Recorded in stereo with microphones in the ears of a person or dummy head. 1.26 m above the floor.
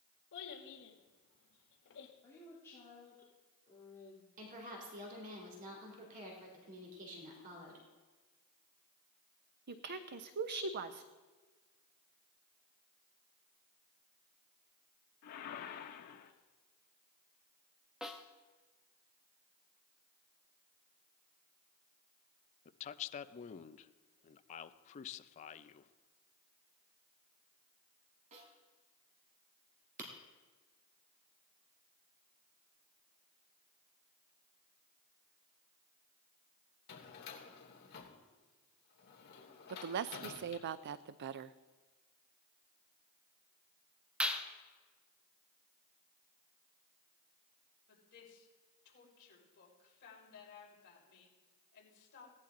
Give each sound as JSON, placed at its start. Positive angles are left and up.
{"t": 0.3, "sound": "a child speaking", "side_deg": 70, "distance_m": 2.0}
{"t": 2.2, "sound": "a woman speaking", "side_deg": 20, "distance_m": 3.5}
{"t": 4.4, "sound": "a woman speaking", "side_deg": -40, "distance_m": 3.0}
{"t": 9.7, "sound": "a woman speaking", "side_deg": -55, "distance_m": 0.9}
{"t": 15.2, "sound": "a whoosh", "side_deg": 50, "distance_m": 1.1}
{"t": 18.0, "sound": "a snare drum", "side_deg": -5, "distance_m": 1.0}
{"t": 22.6, "sound": "a man speaking", "side_deg": 40, "distance_m": 0.7}
{"t": 28.3, "sound": "a snare drum", "side_deg": -35, "distance_m": 3.0}
{"t": 30.0, "sound": "breaking glass", "side_deg": -40, "distance_m": 2.0}
{"t": 36.9, "sound": "a drawer", "side_deg": 60, "distance_m": 3.0}
{"t": 39.7, "sound": "a woman speaking", "side_deg": -60, "distance_m": 0.5}
{"t": 44.2, "sound": "a clap", "side_deg": -5, "distance_m": 1.4}
{"t": 47.9, "sound": "a woman speaking", "side_deg": 60, "distance_m": 6.0}